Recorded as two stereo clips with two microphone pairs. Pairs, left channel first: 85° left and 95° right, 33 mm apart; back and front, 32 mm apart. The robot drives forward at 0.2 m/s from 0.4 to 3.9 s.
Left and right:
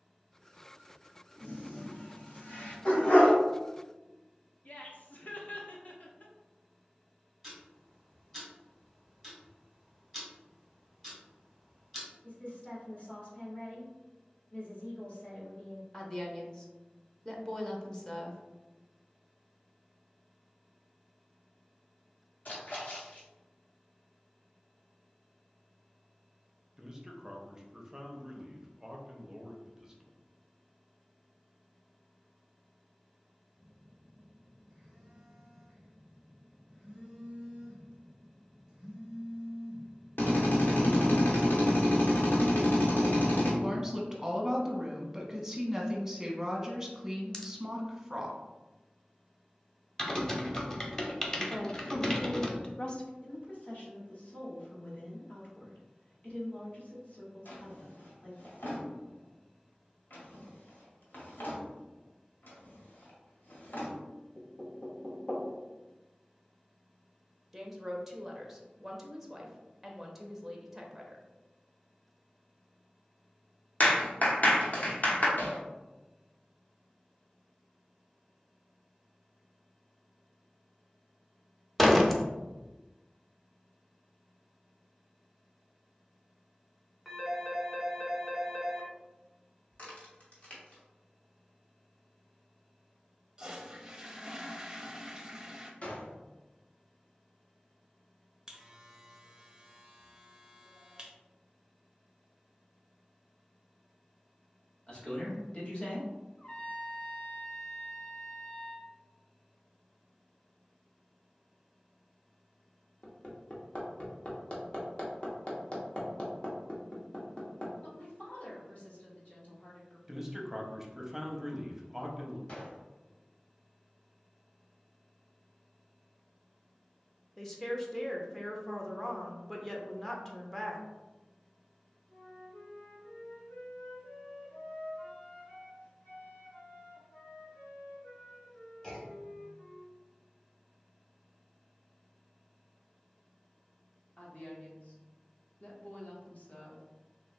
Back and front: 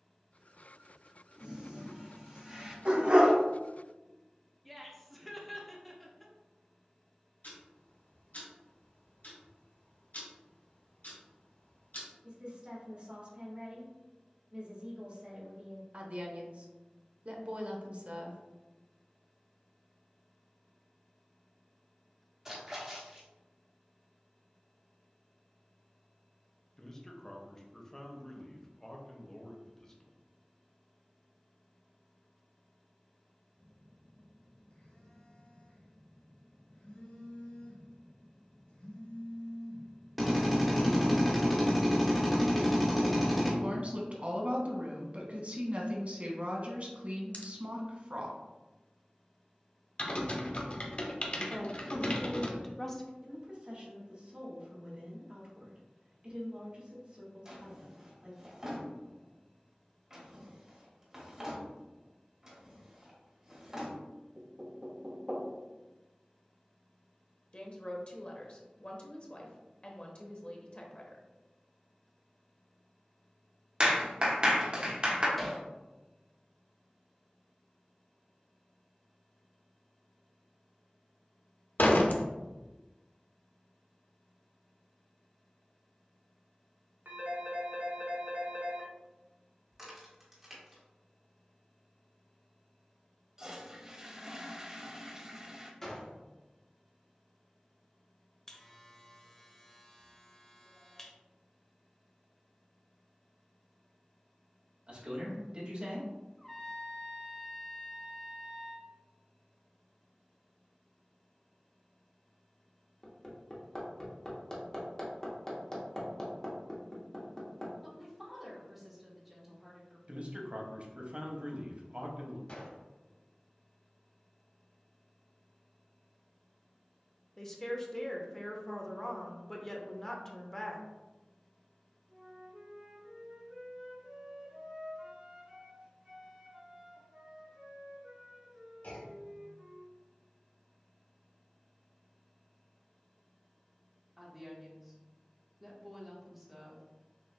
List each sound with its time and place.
1.4 s a toilet flushing: 55° left, 1.3 m; by 2.8 s 65° left, 1.2 m
2.9 s a dog barking: 45° left, 0.9 m; by 3.3 s 50° left, 0.8 m
4.7 s laughter: 100° left, 0.6 m
7.4 s ticking: straight behind, 1.9 m
12.2 s a woman speaking: 50° left, 1.6 m
15.9 s a woman speaking: 30° left, 0.7 m
22.4 s a splash: 80° left, 1.5 m
26.8 s a man speaking: 135° right, 0.6 m
33.5 s a phone buzzing: 160° right, 1.5 m
40.2 s a drill: 100° left, 1.4 m
43.6 s a woman speaking: 15° right, 0.9 m
47.3 s a pop: 165° left, 0.6 m
50.0 s typing on a keyboard: 165° left, 0.6 m
51.5 s a woman speaking: 120° left, 0.6 m
53.2 s a woman speaking: 50° left, 1.7 m
57.5 s a drawer: 70° left, 1.1 m
64.3 s knocking: 60° left, 0.8 m
67.5 s a woman speaking: 170° right, 0.7 m
73.8 s a clap: 55° left, 1.0 m
75.4 s hammering: 95° left, 0.9 m
81.8 s a door slam: straight behind, 0.5 m
87.0 s a phone ringing: straight ahead, 1.2 m
89.7 s a crack: 80° left, 1.3 m
93.4 s a toilet flushing: 45° right, 0.5 m
95.8 s a gunshot: 115° left, 0.9 m
98.5 s a buzzer: 135° right, 0.5 m
104.9 s a man speaking: 45° left, 1.7 m
106.4 s a trumpet: 110° left, 0.7 m
113.0 s hammering: 125° left, 0.9 m
117.8 s a woman speaking: 90° left, 1.2 m
120.1 s a man speaking: 20° right, 0.7 m
122.5 s a gunshot: 145° left, 0.8 m
127.4 s a woman speaking: 150° left, 0.6 m
132.1 s a flute: 65° left, 1.4 m
138.8 s a clunk: 165° left, 1.3 m
144.2 s a woman speaking: 90° left, 1.1 m